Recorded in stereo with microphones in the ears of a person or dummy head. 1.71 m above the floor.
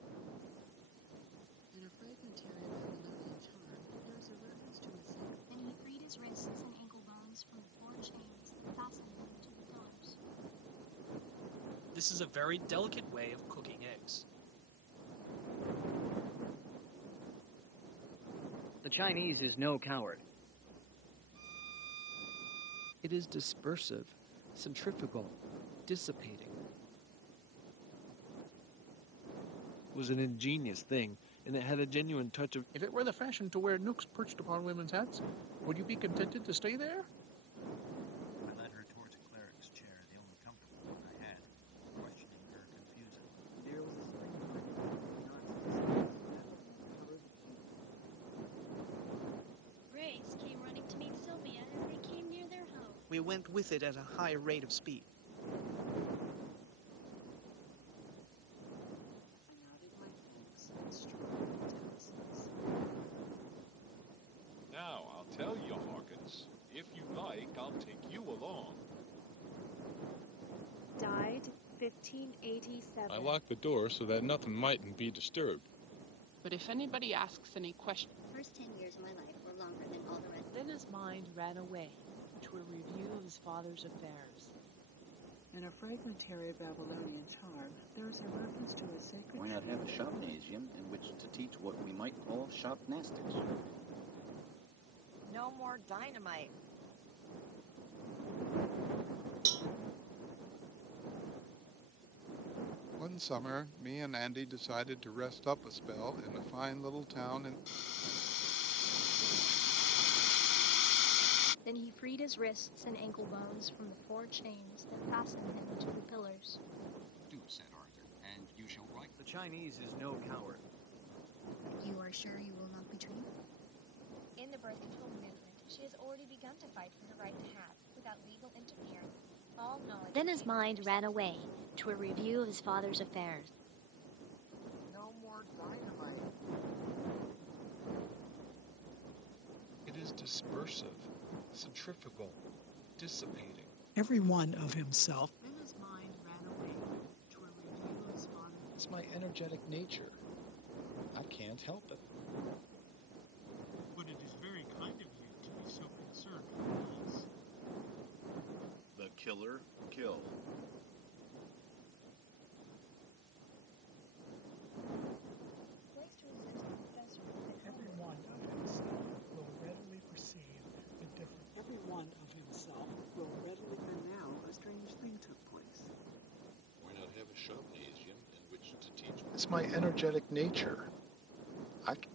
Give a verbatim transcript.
In a fragmentarian Olympian charm, there is a reference to a thing. Then he freed his wrists and ankle bones from the four chains and fastened them to the pillars. This is a very delicate way of cooking eggs. The Chinese is no coward. It is dispersive, centrifugal, dissipating. It was an ingenious thing, and it had a genuine touch of... If it were the fashion to wear nooks perched upon women's hats, would you be contented to stay there? I led her towards a cleric's chair, the only comfortable one I had, questioning her confusedly. There was a Grace came running to meet Sylvia as they came near their home. We went with it at a high rate of speed. Now, I'll tell you, Hawkins, if you like, I'll take you along. Died fifteen eighty-seven. I locked the door so that nothing mightn't be disturbed. But if anybody asks any questions... The first ten years of my life were longer than all the rest. Then his mind ran away to a review of his father's affairs. In a fragmentary Babylonian charm, there is a reference to a sacred... Why not have a shopnasium in which to teach what we might call shopnastics? No more dynamite. One summer, me and Andy decided to rest up a spell in a fine little town in... Then he freed his wrists and ankle bones from the four chains that fastened him to the pillars. Do, said Arthur, and you shall write. The Chinese is no coward. You are sure you will not betray me? In the birth control movement, she has already begun to fight for her right to have, without legal interference, all knowledge... Then his mind ran away to a review of his father's affairs. No more dynamite. It is dispersive, centrifugal, dissipating. Every one of himself. Then his mind ran away to a review of his father. It's my energetic nature. I can't help it. But it is very kind of you to be so concerned with us. The killer kill. Every one of himself will readily perceive the difference. Every one of himself will readily... And now a strange thing took place. Why not have a shopnasium in which to teach... It's my energetic nature. I can...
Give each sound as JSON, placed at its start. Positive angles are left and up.
{"t": 1.7, "sound": "a woman speaking", "side_deg": -25}
{"t": 5.5, "sound": "a woman speaking", "side_deg": 90}
{"t": 11.9, "sound": "a man speaking", "side_deg": -80}
{"t": 18.8, "sound": "a man speaking", "side_deg": 10}
{"t": 21.4, "sound": "a violin", "side_deg": -25}
{"t": 23.0, "sound": "a man speaking", "side_deg": -25}
{"t": 29.9, "sound": "a man speaking", "side_deg": 35}
{"t": 32.7, "sound": "a man speaking", "side_deg": -30}
{"t": 38.5, "sound": "a man speaking", "side_deg": 60}
{"t": 43.5, "sound": "a man speaking", "side_deg": 65}
{"t": 49.8, "sound": "a woman speaking", "side_deg": -45}
{"t": 53.1, "sound": "a man speaking", "side_deg": -85}
{"t": 59.5, "sound": "a woman speaking", "side_deg": 80}
{"t": 64.7, "sound": "a man speaking", "side_deg": 0}
{"t": 71.0, "sound": "a woman speaking", "side_deg": 45}
{"t": 73.1, "sound": "a man speaking", "side_deg": 35}
{"t": 76.4, "sound": "a woman speaking", "side_deg": -35}
{"t": 78.2, "sound": "a woman speaking", "side_deg": 65}
{"t": 80.5, "sound": "a woman speaking", "side_deg": -30}
{"t": 85.5, "sound": "a woman speaking", "side_deg": 20}
{"t": 89.3, "sound": "a man speaking", "side_deg": -20}
{"t": 95.3, "sound": "a woman speaking", "side_deg": -35}
{"t": 99.5, "sound": "a cowbell", "side_deg": -20}
{"t": 103.0, "sound": "a man speaking", "side_deg": 0}
{"t": 107.7, "sound": "boiling", "side_deg": 65}
{"t": 111.7, "sound": "a woman speaking", "side_deg": 50}
{"t": 117.3, "sound": "a man speaking", "side_deg": 0}
{"t": 119.2, "sound": "a man speaking", "side_deg": -20}
{"t": 121.7, "sound": "a woman speaking", "side_deg": 80}
{"t": 124.4, "sound": "a woman speaking", "side_deg": -25}
{"t": 130.1, "sound": "a woman speaking", "side_deg": -35}
{"t": 134.8, "sound": "a woman speaking", "side_deg": 20}
{"t": 139.9, "sound": "a man speaking", "side_deg": 0}
{"t": 144.0, "sound": "a man speaking", "side_deg": 70}
{"t": 145.4, "sound": "a woman speaking", "side_deg": 75}
{"t": 148.8, "sound": "a man speaking", "side_deg": 35}
{"t": 154.0, "sound": "a woman speaking", "side_deg": 70}
{"t": 158.9, "sound": "a man speaking", "side_deg": -80}
{"t": 165.8, "sound": "a woman speaking", "side_deg": 50}
{"t": 167.6, "sound": "a man speaking", "side_deg": -15}
{"t": 171.6, "sound": "a man speaking", "side_deg": 30}
{"t": 173.9, "sound": "a woman speaking", "side_deg": 80}
{"t": 176.8, "sound": "a man speaking", "side_deg": -40}
{"t": 179.3, "sound": "a man speaking", "side_deg": 5}